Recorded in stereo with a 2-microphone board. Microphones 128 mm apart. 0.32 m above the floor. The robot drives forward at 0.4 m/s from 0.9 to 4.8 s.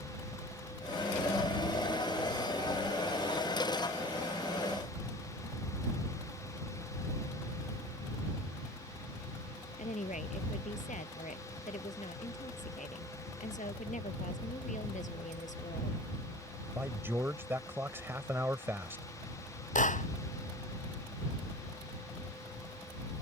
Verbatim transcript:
At any rate, it could be said for it that it was not intoxicating, and so could never cause any real misery in this world. By George, that clock's half an hour fast.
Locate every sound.
9.8 s a woman speaking: 75° left (ahead or behind)
16.8 s a man speaking: 20° right (ahead or behind)
19.8 s a clap: 80° left